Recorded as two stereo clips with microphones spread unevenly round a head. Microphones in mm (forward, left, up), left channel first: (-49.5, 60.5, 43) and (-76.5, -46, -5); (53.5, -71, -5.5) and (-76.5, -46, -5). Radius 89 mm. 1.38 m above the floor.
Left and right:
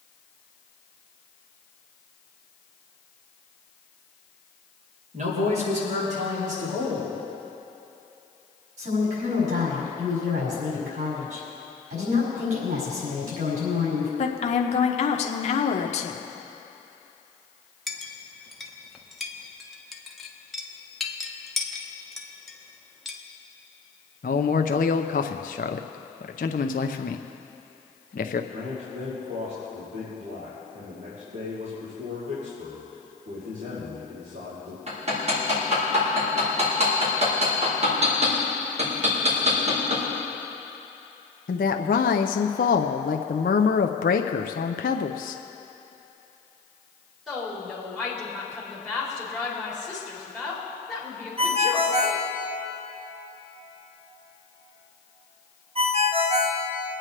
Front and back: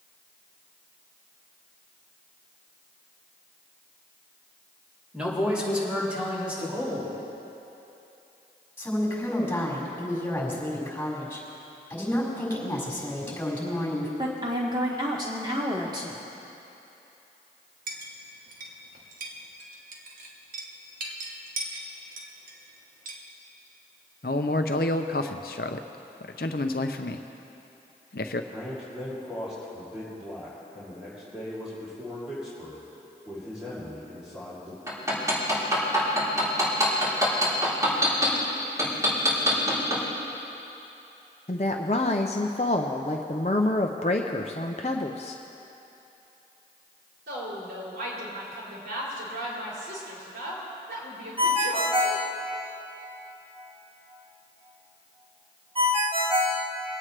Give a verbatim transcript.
No voice was heard telling us to hold. So when the Colonel died in the year I was leaving college, I did not think it necessary to go into mourning. But I am going out in an hour or two. No more jolly old coffins, Charlotte, but a gentleman's life for me. And if you're... France then crossed the Big Black, and the next day was before Vicksburg, with his enemy inside the... And that rise and fall like the murmur of breakers on pebbles. Oh no, I did not come to Bath to drive my sisters about. That would be a good joke.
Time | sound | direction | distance
5.1 | a man speaking | 110° right | 3 m
8.8 | a woman speaking | 85° right | 5 m
14.2 | a woman speaking | 95° left | 1.2 m
17.9 | a clink | 155° left | 1.4 m
24.2 | a man speaking | 30° left | 0.6 m
28.5 | a man speaking | 105° right | 3 m
34.9 | hammering | 125° right | 4 m
41.5 | a woman speaking | 45° left | 0.5 m
47.3 | a woman speaking | 165° left | 4.5 m
51.4 | a ringtone | 140° right | 1.6 m